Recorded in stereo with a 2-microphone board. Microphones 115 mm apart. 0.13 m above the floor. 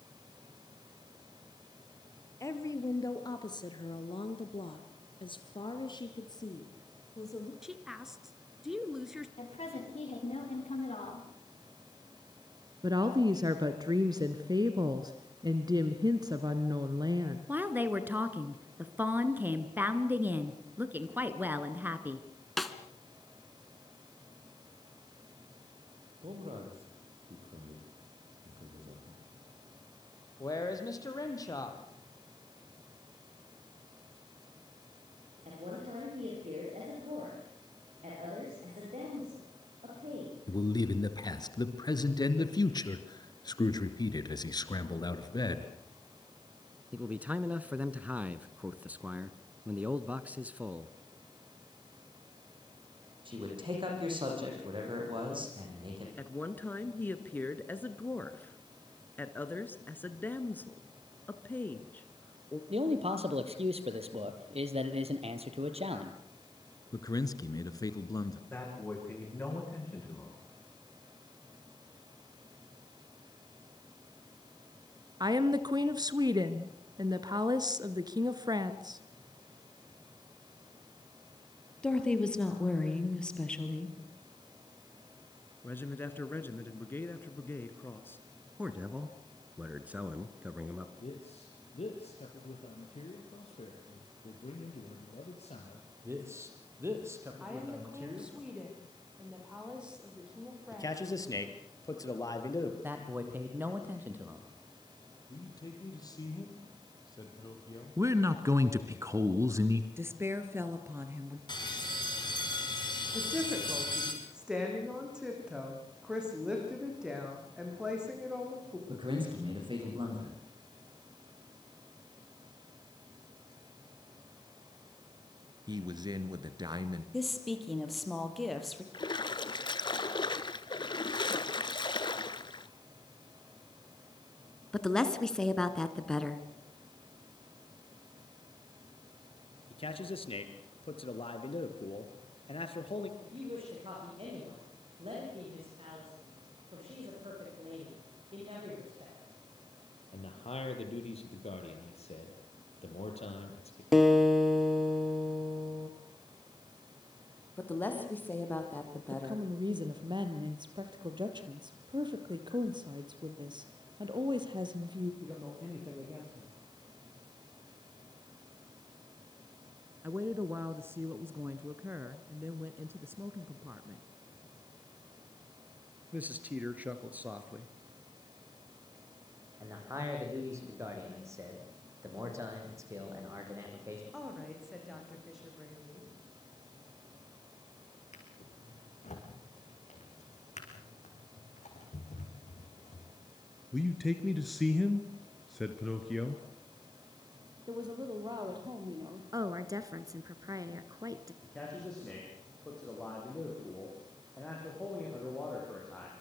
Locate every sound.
2.4 s a woman speaking: 25° left (ahead or behind), 3 m
7.6 s a woman speaking: 5° right (ahead or behind), 2.0 m
9.4 s a woman speaking: 60° left (ahead or behind), 9 m
12.8 s a woman speaking: 35° right (ahead or behind), 1.4 m
17.5 s a woman speaking: 15° right (ahead or behind), 1.9 m
22.6 s a snare drum: centre (ahead or behind), 1.6 m
26.2 s a man speaking: 65° right (ahead or behind), 5 m
30.4 s a man speaking: 30° left (ahead or behind), 4 m
35.5 s a woman speaking: 80° right, 9 m
40.5 s a man speaking: 35° left (ahead or behind), 2 m
46.9 s a man speaking: 15° right (ahead or behind), 1.0 m
53.2 s a man speaking: 45° right (ahead or behind), 8.5 m
56.2 s a woman speaking: 15° left (ahead or behind), 1.5 m
62.7 s a man speaking: 60° right (ahead or behind), 3 m
66.9 s a man speaking: 30° left (ahead or behind), 1.6 m
68.5 s a man speaking: 10° left (ahead or behind), 9.5 m
75.2 s a woman speaking: 35° right (ahead or behind), 1.5 m
81.8 s a woman speaking: 10° left (ahead or behind), 3 m
85.6 s a man speaking: 20° left (ahead or behind), 2 m
88.6 s a man speaking: 10° right (ahead or behind), 1.5 m
91.0 s a man speaking: 60° left (ahead or behind), 3.5 m
96.0 s a man speaking: 20° right (ahead or behind), 4.5 m
97.4 s a woman speaking: 5° right (ahead or behind), 5.5 m
100.7 s a man speaking: 30° left (ahead or behind), 3 m
102.8 s a man speaking: 20° right (ahead or behind), 4 m
105.3 s a man speaking: 35° left (ahead or behind), 5 m
108.0 s a man speaking: 25° right (ahead or behind), 1.6 m
110.0 s a woman speaking: 20° right (ahead or behind), 2.5 m
111.5 s a bell: 35° left (ahead or behind), 6 m
113.1 s a woman speaking: 5° right (ahead or behind), 8.5 m
118.9 s a man speaking: 45° right (ahead or behind), 8.5 m
125.7 s a man speaking: 35° right (ahead or behind), 1.8 m
127.1 s a woman speaking: centre (ahead or behind), 3.5 m
128.9 s a splash: 45° left (ahead or behind), 1.0 m
134.7 s a woman speaking: 5° left (ahead or behind), 1.7 m
139.7 s a man speaking: 55° left (ahead or behind), 2.5 m
143.2 s a woman speaking: 55° right (ahead or behind), 9 m
150.1 s a man speaking: 65° left (ahead or behind), 3.5 m
153.9 s a guitar: centre (ahead or behind), 2 m
157.6 s a woman speaking: 15° left (ahead or behind), 5 m
159.1 s a woman speaking: 40° right (ahead or behind), 3 m
165.2 s a man speaking: 15° right (ahead or behind), 5.5 m
170.0 s a woman speaking: 20° right (ahead or behind), 1.2 m
176.1 s a man speaking: 15° right (ahead or behind), 2 m
179.6 s a man speaking: 25° right (ahead or behind), 6.5 m
184.1 s a woman speaking: centre (ahead or behind), 8 m
188.1 s a drawer: 80° left, 5.5 m
193.7 s a man speaking: centre (ahead or behind), 1.7 m
197.7 s a woman speaking: 40° right (ahead or behind), 4 m
199.3 s a woman speaking: 30° right (ahead or behind), 1.6 m
201.4 s a man speaking: 5° left (ahead or behind), 7 m